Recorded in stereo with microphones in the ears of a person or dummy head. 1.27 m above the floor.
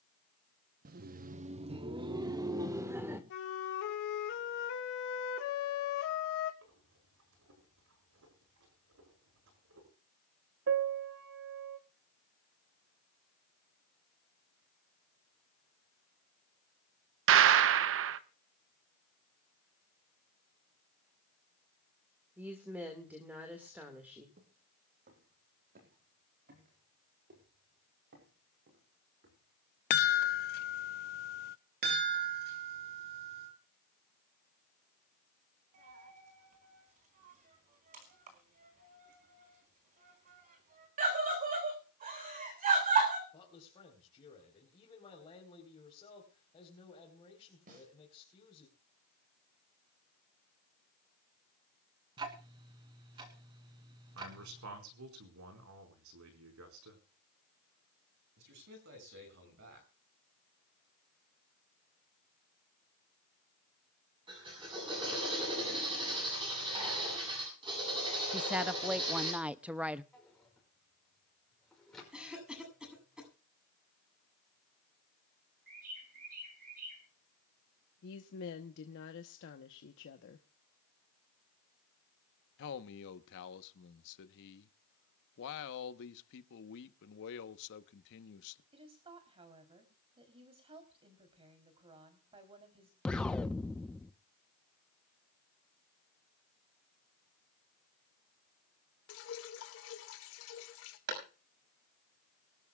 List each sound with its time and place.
0.8 s laughter: 40° right (ahead or behind), 0.5 m; by 3.2 s 10° right (ahead or behind), 1.6 m
3.3 s a flute: 60° left (ahead or behind), 1.6 m
6.6 s breathing: 65° right (ahead or behind), 7 m
10.7 s a piano: 50° right (ahead or behind), 1.0 m
17.3 s a gunshot: 75° right (ahead or behind), 0.7 m
22.4 s a woman speaking: 5° right (ahead or behind), 1.9 m
24.4 s footsteps: 50° right (ahead or behind), 3.5 m; by 29.4 s 60° right (ahead or behind), 6 m
29.9 s a chime: 55° left (ahead or behind), 0.5 m
31.8 s a chime: 60° right (ahead or behind), 6.5 m
35.7 s a dropped coin: 45° right (ahead or behind), 3.5 m
41.0 s a scream: 40° right (ahead or behind), 4 m
43.3 s a man speaking: 25° left (ahead or behind), 4 m
47.7 s a snare drum: 45° right (ahead or behind), 7 m
52.2 s ticking: 20° right (ahead or behind), 2 m
54.1 s a man speaking: 70° right (ahead or behind), 5 m
58.4 s a man speaking: 55° right (ahead or behind), 7 m
64.3 s a drill: 30° right (ahead or behind), 8 m
68.3 s a woman speaking: centre (ahead or behind), 0.5 m
70.1 s a drawer: centre (ahead or behind), 5 m
72.1 s a cough: 5° right (ahead or behind), 8 m
75.7 s a bird: 50° right (ahead or behind), 7.5 m
78.0 s a woman speaking: 60° left (ahead or behind), 1.0 m
82.6 s a man speaking: 65° left (ahead or behind), 1.1 m
88.7 s a woman speaking: 25° right (ahead or behind), 3.5 m
93.0 s an explosion: 5° left (ahead or behind), 0.8 m
99.1 s dripping: 65° left (ahead or behind), 1.7 m
101.1 s a clap: 65° right (ahead or behind), 6.5 m